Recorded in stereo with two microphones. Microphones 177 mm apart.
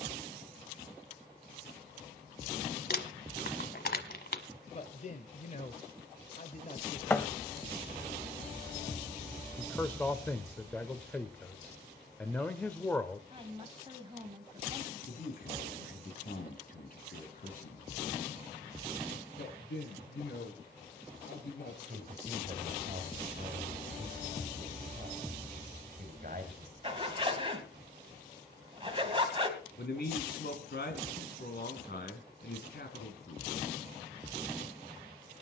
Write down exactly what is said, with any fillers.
But then, you know, I did not see it. He cursed all things, the daggled petticoats, and knowing his world, I must hurry home and prevent the Duke had declined to interfere personally. But then, you know, I did not see to see that the house was very his guidance. When the meat and smoke dried, he sits for a long time, and his capital food.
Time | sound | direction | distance
2.9 | crumpling | 60° left (ahead or behind) | 1.4 m
4.7 | a man speaking | 40° left (ahead or behind) | 1.3 m
7.1 | a thud | 10° left (ahead or behind) | 0.8 m
9.6 | a man speaking | 10° left (ahead or behind) | 1.2 m
13.3 | a woman speaking | 30° right (ahead or behind) | 1.8 m
15.1 | a man speaking | 50° left (ahead or behind) | 3.5 m
19.4 | a man speaking | 80° left | 7.5 m
21.9 | a man speaking | 50° right (ahead or behind) | 2.5 m
26.8 | a zipper | 30° right (ahead or behind) | 2.5 m
29.8 | a man speaking | 60° left (ahead or behind) | 3 m